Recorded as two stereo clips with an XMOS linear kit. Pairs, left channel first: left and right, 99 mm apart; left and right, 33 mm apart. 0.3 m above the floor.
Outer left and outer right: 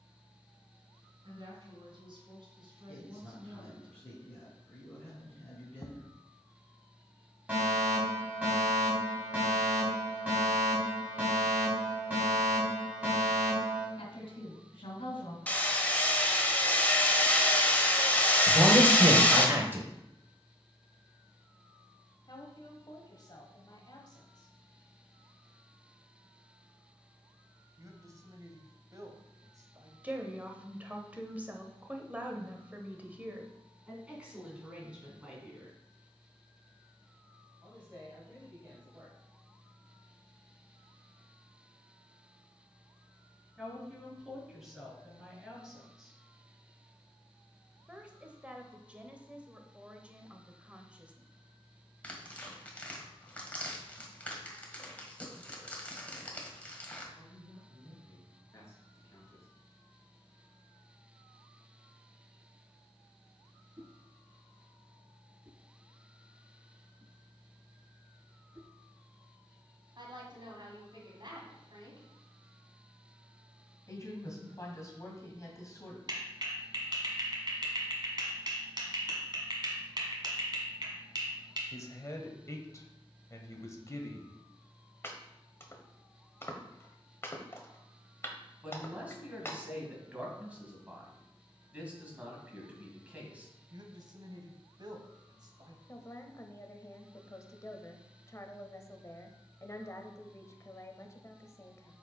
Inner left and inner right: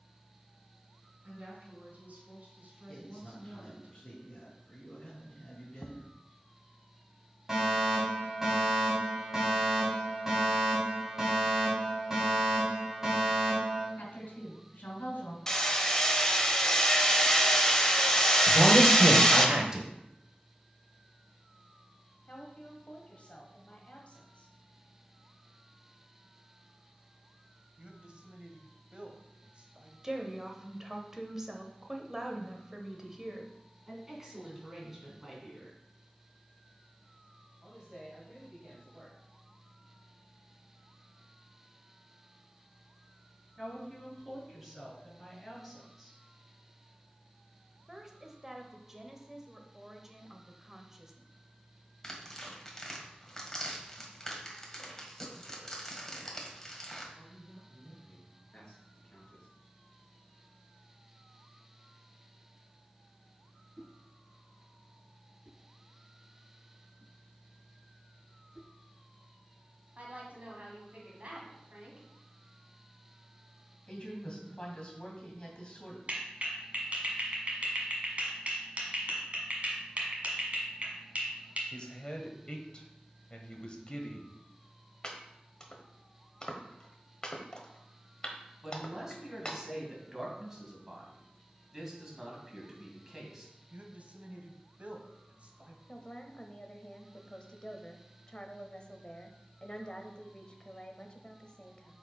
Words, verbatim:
It is not time for sleep yet. Are you ahead to have your dinner? Strongest hint by acting. How would you afford yourself in my absence? You'd facilitate films and science. Jerry often talked to himself quite loud enough for me to hear. An excellent arrangement, my dear. On this day, I really began to work. How have you employed yourself in my absence? First is that of the genesis or origin of the consciousness. Are you not listening? Asked the Countess. I'd like to know how you figured that out, Frank. Adrian mustn't find us working at this sort of... His head ached, and he was giddy. But unless we are to say that darkness is a body, this does not appear to be the case. You have disseminated films and science. Chopin, on the other hand, would post to Dover, charter a vessel there, and undoubtedly reach Calais much about the same time.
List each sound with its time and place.
1.2 s a woman speaking: 55° right (ahead or behind), 3 m
2.9 s a man speaking: 10° left (ahead or behind), 3 m
5.8 s a thud: 50° left (ahead or behind), 0.7 m
7.5 s a fire alarm: 15° right (ahead or behind), 3.5 m
14.0 s a woman speaking: 65° left (ahead or behind), 2.5 m
15.5 s hammering: 15° left (ahead or behind), 1.1 m
18.5 s a man speaking: 20° right (ahead or behind), 1.0 m
22.3 s a woman speaking: 45° left (ahead or behind), 1.3 m
27.8 s a man speaking: 35° right (ahead or behind), 1.3 m
30.0 s a woman speaking: 15° right (ahead or behind), 1.0 m
33.9 s a woman speaking: 10° right (ahead or behind), 3.5 m
37.6 s a man speaking: 20° right (ahead or behind), 2 m
43.6 s a woman speaking: centre (ahead or behind), 4.5 m
47.9 s a woman speaking: 15° right (ahead or behind), 0.9 m
52.0 s tearing paper: 15° left (ahead or behind), 1.6 m
57.2 s a man speaking: 30° left (ahead or behind), 4 m
63.8 s a whoosh: 25° right (ahead or behind), 1.1 m
70.0 s a woman speaking: 50° right (ahead or behind), 2.5 m
73.9 s a woman speaking: 35° left (ahead or behind), 2.5 m
76.1 s a clap: 45° right (ahead or behind), 1.6 m
81.7 s a man speaking: 30° left (ahead or behind), 1.3 m
85.0 s chopping: 25° left (ahead or behind), 1.2 m
88.6 s a man speaking: 15° right (ahead or behind), 2.5 m
93.7 s a man speaking: 45° right (ahead or behind), 1.6 m
95.9 s a woman speaking: 30° left (ahead or behind), 1.0 m